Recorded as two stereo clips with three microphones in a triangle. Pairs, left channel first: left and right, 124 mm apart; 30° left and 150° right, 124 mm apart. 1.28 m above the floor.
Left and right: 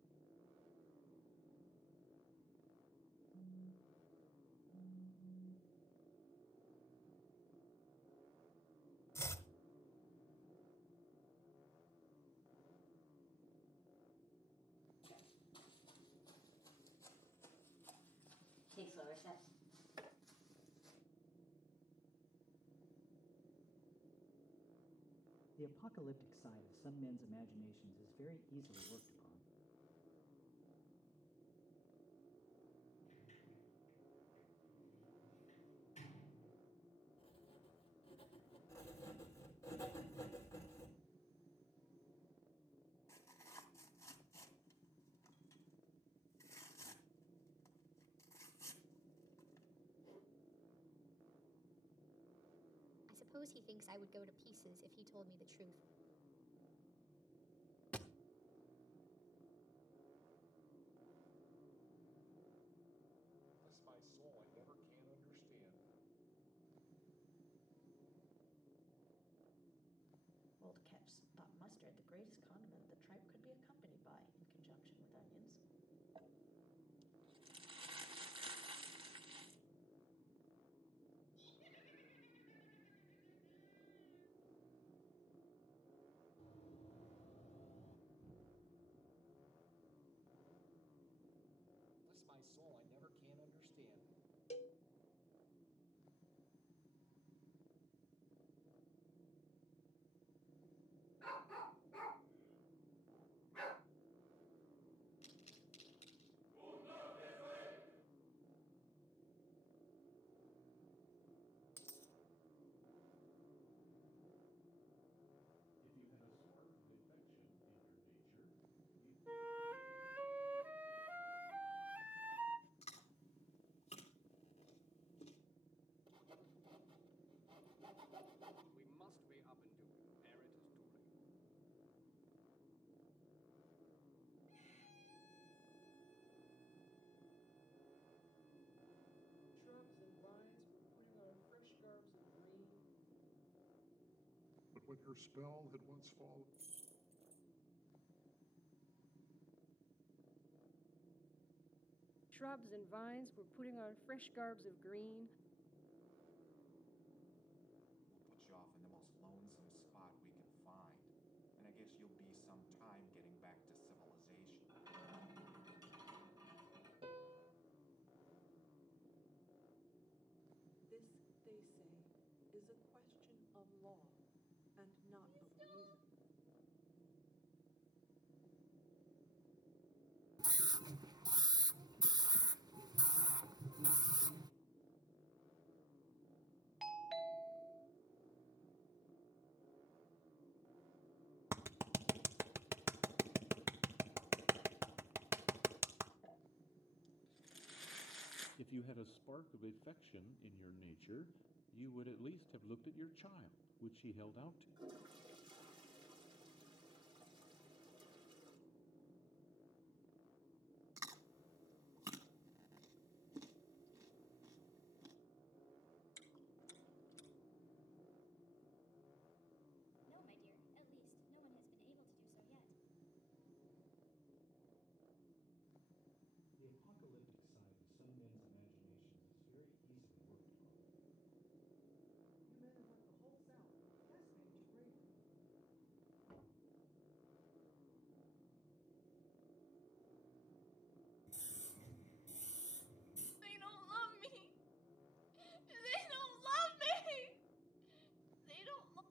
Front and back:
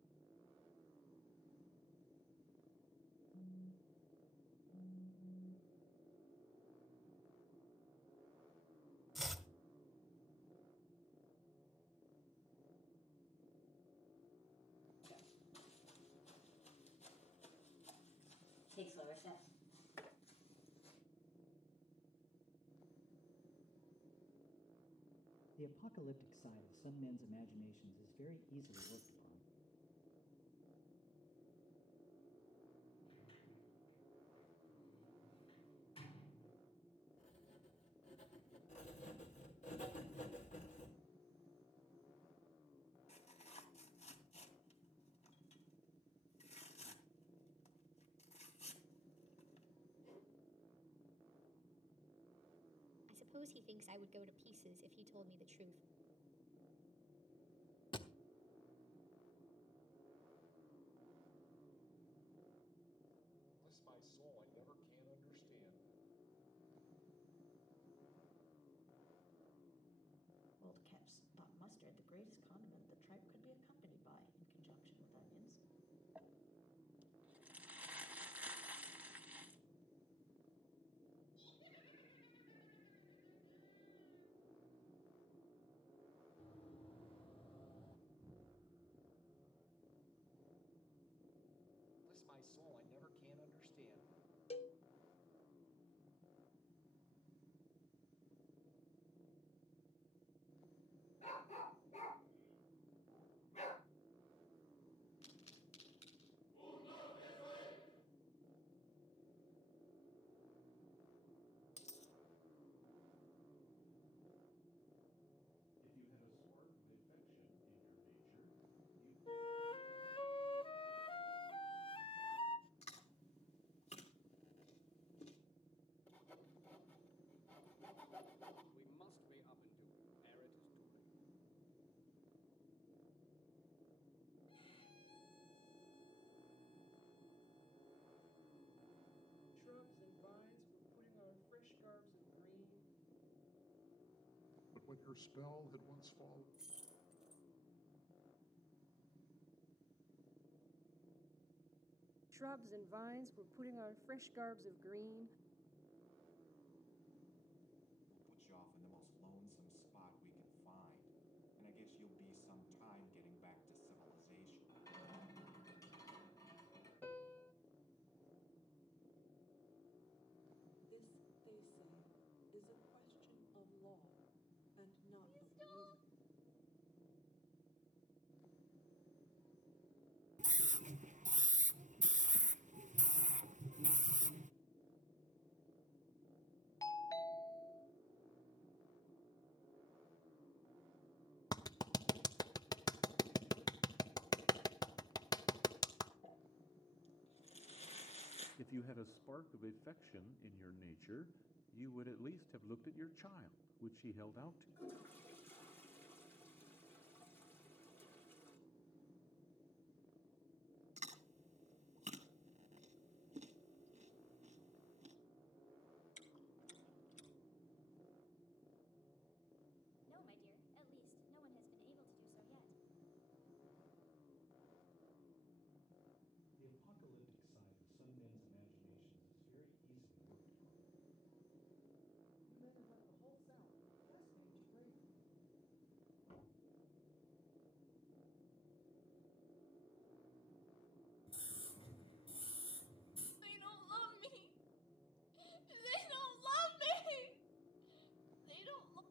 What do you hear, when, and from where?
3.3 s a phone buzzing: 20° left, 7 m
9.2 s chopping: 120° left, 1.1 m
15.0 s footsteps: 55° left, 2.5 m; by 21.0 s 5° right, 4 m
20.0 s chopping: 40° right, 2.5 m
25.6 s a man speaking: 25° left, 1.3 m
28.6 s a dropped coin: 95° right, 1.7 m
33.0 s a sliding door: 70° left, 9.5 m
37.2 s writing: 50° left, 3 m
38.7 s writing: 25° left, 4.5 m
43.1 s tearing paper: 25° left, 2.5 m
50.0 s a whoosh: 30° left, 6.5 m
53.1 s a woman speaking: 150° right, 0.8 m
57.9 s a thud: 15° left, 1.1 m
63.6 s a man speaking: 25° right, 4.5 m
70.6 s a woman speaking: 5° left, 5 m
76.2 s crumpling: 75° right, 1.6 m
81.4 s laughter: 75° left, 5.5 m
86.4 s running footsteps: 55° left, 3.5 m; by 88.0 s 75° left, 3 m
88.1 s an explosion: 90° right, 0.5 m
92.1 s a man speaking: 50° right, 2 m
94.5 s a cowbell: 65° left, 0.9 m
101.2 s a dog barking: 5° left, 8 m
105.2 s a pop: 60° left, 8.5 m
106.5 s a shout: 20° right, 4.5 m
111.8 s a dropped coin: 20° left, 1.3 m
115.8 s a man speaking: 30° left, 7 m
119.3 s a flute: 15° right, 0.7 m
122.8 s chewing: 60° left, 2.5 m
126.1 s sawing: 45° right, 3 m
128.7 s a man speaking: 5° right, 2.5 m
134.5 s a violin: 70° left, 8.5 m
139.6 s a woman speaking: 35° left, 6 m
144.8 s a man speaking: 30° right, 1.8 m
146.5 s keys jangling: 65° right, 1.0 m
152.3 s a woman speaking: 165° left, 0.6 m
158.1 s a man speaking: 10° left, 5.5 m
164.7 s a rattle: 30° right, 6.5 m
167.0 s a piano: 45° right, 1.7 m
170.9 s a woman speaking: 10° right, 3 m
175.2 s crying: 55° right, 2.0 m
180.4 s a scream: 150° right, 0.8 m
186.8 s a doorbell: 5° right, 1.0 m
191.5 s a clap: 25° right, 0.7 m
196.2 s crumpling: straight ahead, 5 m
198.6 s a man speaking: 90° left, 0.6 m
204.8 s a toilet flushing: 40° right, 2.5 m
211.0 s chewing: 150° right, 1.1 m
216.2 s chewing: 25° left, 1.9 m
220.1 s a woman speaking: 70° left, 3.5 m
226.6 s a man speaking: 45° left, 4.5 m
232.5 s a man speaking: 10° right, 5 m
236.3 s knocking: straight ahead, 10 m
241.3 s a scream: 70° left, 9 m
243.4 s crying: 10° left, 1.4 m